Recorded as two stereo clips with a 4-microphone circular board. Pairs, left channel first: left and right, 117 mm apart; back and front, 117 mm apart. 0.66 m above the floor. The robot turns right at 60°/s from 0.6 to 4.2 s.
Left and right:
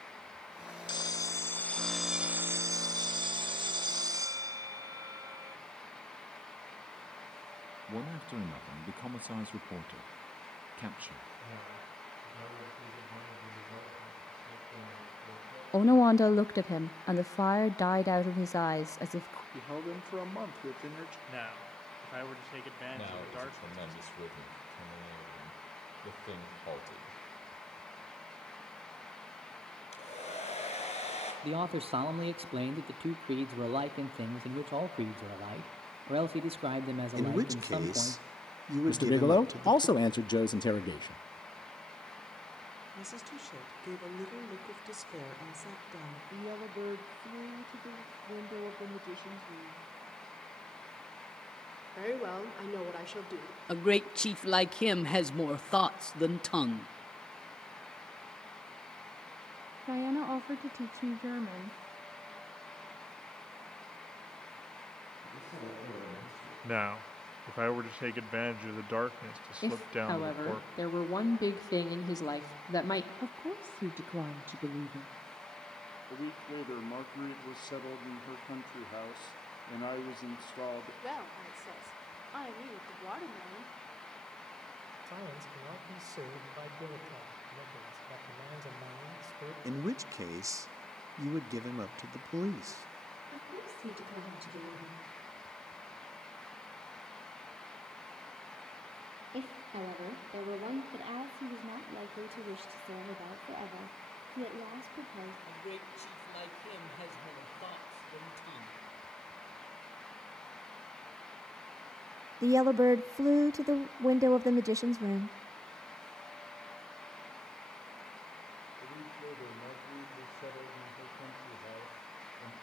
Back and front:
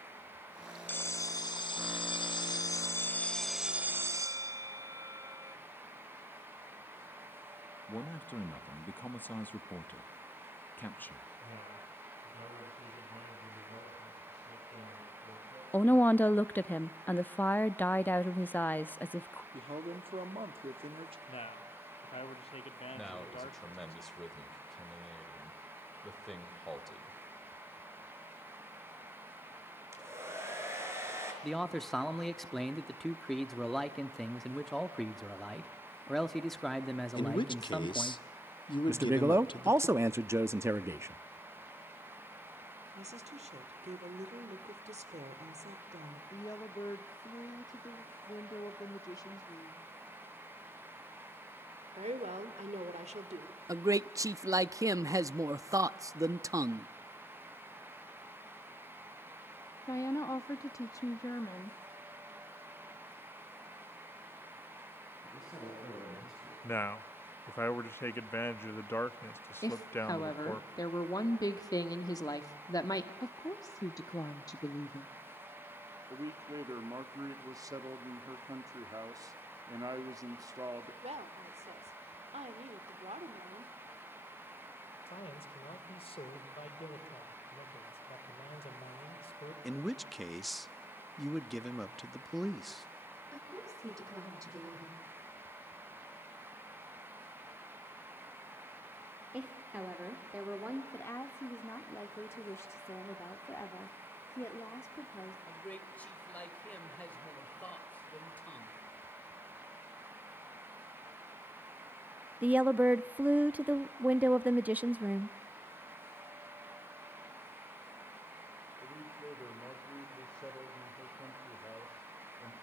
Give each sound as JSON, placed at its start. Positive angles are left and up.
{"t": 0.9, "sound": "a bell", "azimuth_deg": 115, "distance_m": 0.5}
{"t": 7.9, "sound": "a man speaking", "azimuth_deg": -140, "distance_m": 0.9}
{"t": 11.4, "sound": "a man speaking", "azimuth_deg": -15, "distance_m": 7.0}
{"t": 15.7, "sound": "a woman speaking", "azimuth_deg": 120, "distance_m": 0.5}
{"t": 19.5, "sound": "a man speaking", "azimuth_deg": -10, "distance_m": 1.4}
{"t": 21.3, "sound": "a man speaking", "azimuth_deg": 180, "distance_m": 1.6}
{"t": 22.9, "sound": "a man speaking", "azimuth_deg": 95, "distance_m": 2.5}
{"t": 29.9, "sound": "a hair dryer", "azimuth_deg": 70, "distance_m": 5.5}
{"t": 31.4, "sound": "a man speaking", "azimuth_deg": -90, "distance_m": 1.0}
{"t": 37.1, "sound": "a man speaking", "azimuth_deg": -145, "distance_m": 1.1}
{"t": 38.9, "sound": "a man speaking", "azimuth_deg": 60, "distance_m": 0.7}
{"t": 43.0, "sound": "a woman speaking", "azimuth_deg": 0, "distance_m": 1.9}
{"t": 46.3, "sound": "a woman speaking", "azimuth_deg": -130, "distance_m": 1.5}
{"t": 52.0, "sound": "a woman speaking", "azimuth_deg": 5, "distance_m": 1.8}
{"t": 53.7, "sound": "a man speaking", "azimuth_deg": 15, "distance_m": 0.5}
{"t": 59.9, "sound": "a woman speaking", "azimuth_deg": -140, "distance_m": 1.1}
{"t": 65.2, "sound": "a man speaking", "azimuth_deg": 85, "distance_m": 8.0}
{"t": 66.6, "sound": "a man speaking", "azimuth_deg": -155, "distance_m": 0.5}
{"t": 69.6, "sound": "a woman speaking", "azimuth_deg": 135, "distance_m": 1.7}
{"t": 73.2, "sound": "a woman speaking", "azimuth_deg": -150, "distance_m": 0.9}
{"t": 76.1, "sound": "a man speaking", "azimuth_deg": 55, "distance_m": 1.5}
{"t": 81.0, "sound": "a woman speaking", "azimuth_deg": -5, "distance_m": 2.0}
{"t": 85.1, "sound": "a man speaking", "azimuth_deg": -145, "distance_m": 3.0}
{"t": 89.6, "sound": "a man speaking", "azimuth_deg": -90, "distance_m": 0.7}
{"t": 93.3, "sound": "a woman speaking", "azimuth_deg": -60, "distance_m": 8.0}
{"t": 99.3, "sound": "a woman speaking", "azimuth_deg": -75, "distance_m": 2.0}
{"t": 100.9, "sound": "a woman speaking", "azimuth_deg": -115, "distance_m": 1.4}
{"t": 105.5, "sound": "a man speaking", "azimuth_deg": 105, "distance_m": 3.0}
{"t": 112.4, "sound": "a woman speaking", "azimuth_deg": -65, "distance_m": 0.5}
{"t": 118.8, "sound": "a man speaking", "azimuth_deg": 100, "distance_m": 2.5}